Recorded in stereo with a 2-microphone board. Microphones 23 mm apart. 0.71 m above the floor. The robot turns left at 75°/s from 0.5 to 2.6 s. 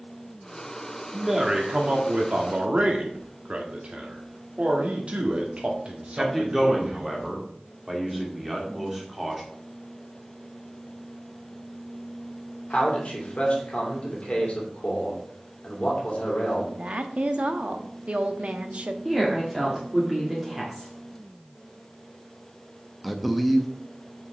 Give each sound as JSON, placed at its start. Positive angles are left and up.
{"t": 1.1, "sound": "a man speaking", "azimuth_deg": 0, "distance_m": 1.6}
{"t": 6.2, "sound": "a man speaking", "side_deg": -5, "distance_m": 2.0}
{"t": 12.7, "sound": "a man speaking", "side_deg": 55, "distance_m": 2.5}
{"t": 16.7, "sound": "a woman speaking", "side_deg": -55, "distance_m": 0.9}
{"t": 19.1, "sound": "a woman speaking", "side_deg": -15, "distance_m": 1.4}
{"t": 23.0, "sound": "a man speaking", "side_deg": 0, "distance_m": 0.6}